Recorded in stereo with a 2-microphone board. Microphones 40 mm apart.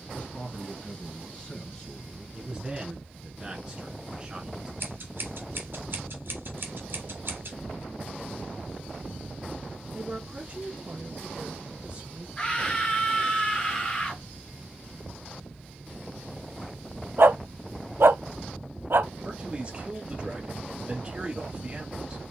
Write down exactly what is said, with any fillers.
It was then that Vac started shocking They were approaching the corner of the street. Hercules killed the dragon, then carried off the animals.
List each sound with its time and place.
0.1 s a man speaking: 40° left (ahead or behind), 2 m; by 2.2 s 5° left (ahead or behind), 1.8 m
2.4 s a man speaking: 15° right (ahead or behind), 1.4 m
4.8 s scissors: 65° right (ahead or behind), 3.5 m
9.9 s a woman speaking: 25° right (ahead or behind), 2.5 m
12.4 s a scream: 15° left (ahead or behind), 2 m
17.2 s a dog barking: 70° right (ahead or behind), 0.6 m
19.2 s a man speaking: 25° right (ahead or behind), 3.5 m